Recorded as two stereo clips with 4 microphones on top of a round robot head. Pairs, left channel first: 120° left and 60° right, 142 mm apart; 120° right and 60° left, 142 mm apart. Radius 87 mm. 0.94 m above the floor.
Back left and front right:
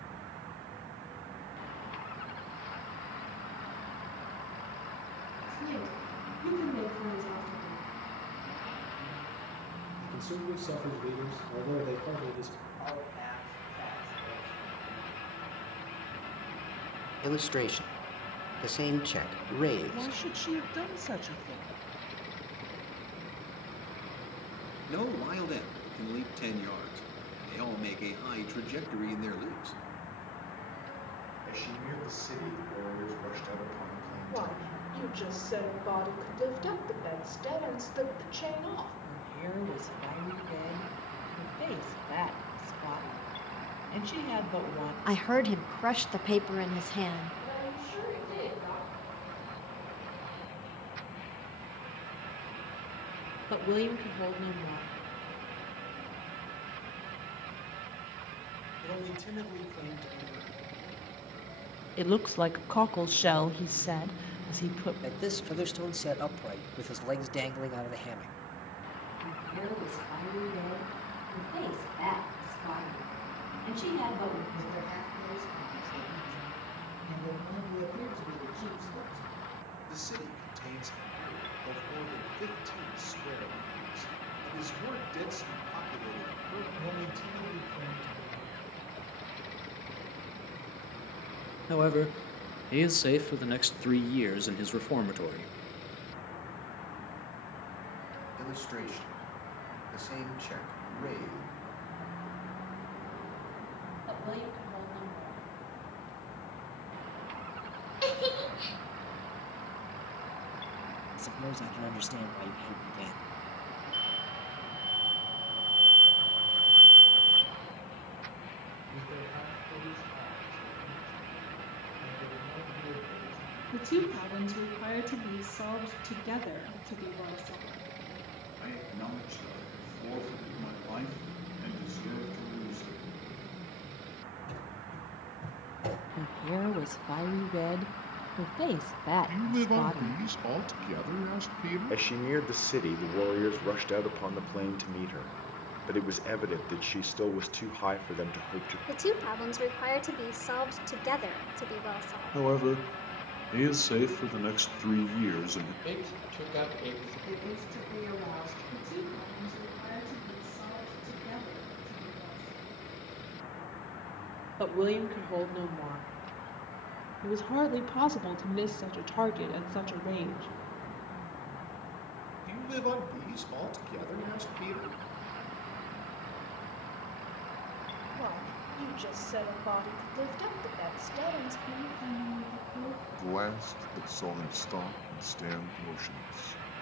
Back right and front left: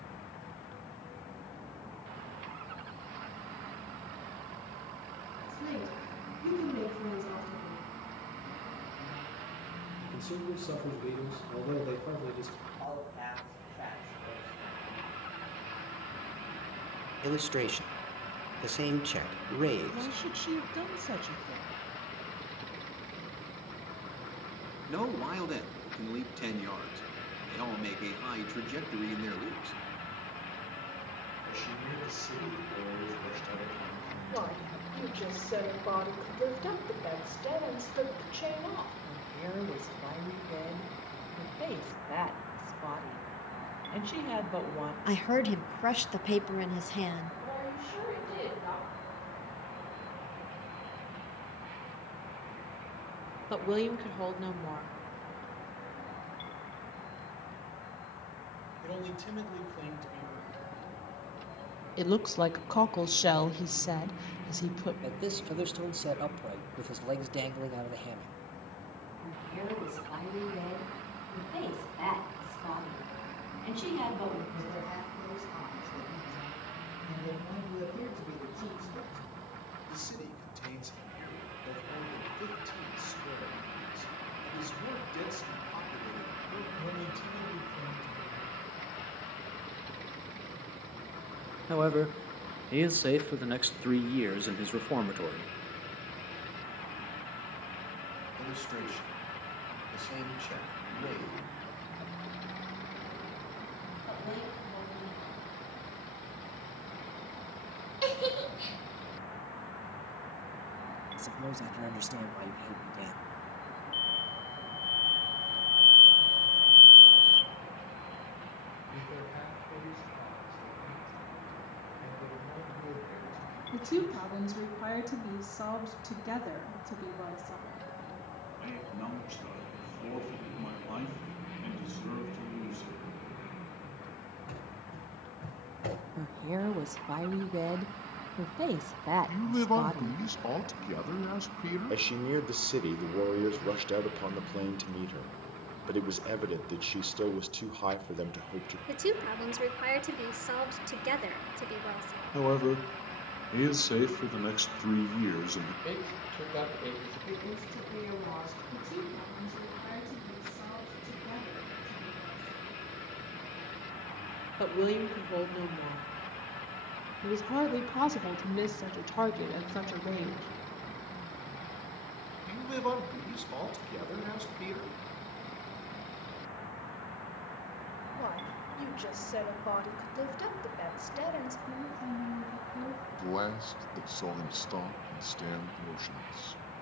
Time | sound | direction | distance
5.4 | a woman speaking | 150° right | 8.5 m
10.0 | a man speaking | 95° right | 3 m
12.6 | a man speaking | 170° right | 6.5 m
17.2 | a man speaking | 80° left | 1.0 m
19.9 | a woman speaking | 30° left | 0.8 m
24.9 | a man speaking | 145° left | 1.8 m
31.4 | a man speaking | 130° right | 5 m
34.3 | a woman speaking | 175° right | 4.5 m
39.0 | a woman speaking | 155° left | 2.0 m
45.0 | a woman speaking | 155° right | 0.8 m
47.4 | a woman speaking | straight behind | 6 m
53.5 | a woman speaking | 150° left | 1.4 m
58.8 | a man speaking | 165° right | 3.5 m
62.0 | a woman speaking | 165° right | 0.6 m
65.0 | a man speaking | 35° left | 0.9 m
69.2 | a woman speaking | 170° right | 9.5 m
74.5 | a man speaking | 170° left | 9.5 m
79.9 | a man speaking | 145° right | 3.5 m
86.8 | a man speaking | 120° right | 5.5 m
91.7 | a man speaking | 135° left | 0.7 m
98.4 | a man speaking | 160° right | 4 m
104.1 | a woman speaking | 135° right | 6.5 m
108.0 | a giggle | straight behind | 3.5 m
111.2 | a man speaking | 115° left | 0.7 m
113.9 | an explosion | 135° right | 1.2 m
118.9 | a man speaking | 105° right | 3 m
123.7 | a woman speaking | 175° left | 1.9 m
128.6 | a man speaking | 165° right | 5.5 m
134.5 | running footsteps | 95° right | 4 m
136.2 | a woman speaking | 95° left | 0.5 m
139.3 | a man speaking | 55° right | 0.9 m
141.9 | a man speaking | 50° left | 0.9 m
148.9 | a woman speaking | 55° left | 0.8 m
152.3 | a man speaking | 175° right | 0.9 m
155.8 | a man speaking | 160° left | 5 m
157.2 | a woman speaking | 150° right | 8 m
158.7 | a woman speaking | 165° right | 6 m
164.6 | a woman speaking | 135° right | 2.0 m
167.2 | a woman speaking | 175° left | 1.5 m
172.5 | a man speaking | 155° left | 3 m
178.2 | a woman speaking | 100° right | 1.7 m
181.7 | a woman speaking | 155° right | 6.5 m
183.1 | a man speaking | 170° right | 0.7 m